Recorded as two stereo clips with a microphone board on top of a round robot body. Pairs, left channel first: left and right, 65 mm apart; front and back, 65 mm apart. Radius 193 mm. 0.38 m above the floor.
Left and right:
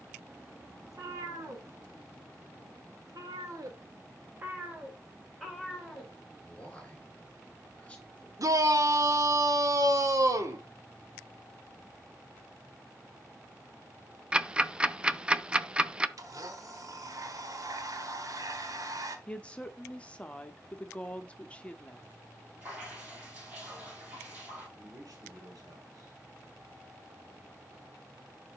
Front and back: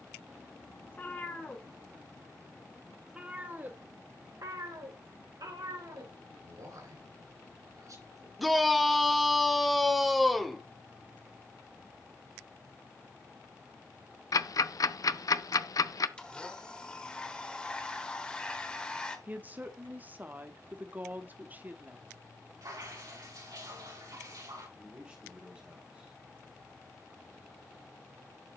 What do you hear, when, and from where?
0.8 s a cat meowing: 60° right, 3 m; by 6.1 s 175° left, 2.5 m
6.4 s a man speaking: 160° left, 3.5 m
8.4 s a shout: 90° right, 1.7 m
14.3 s ticking: 15° right, 0.6 m
16.2 s a blender: 75° right, 1.6 m
19.3 s a woman speaking: 145° left, 1.2 m
22.6 s dripping: 160° right, 5 m
24.8 s a man speaking: 115° right, 2.5 m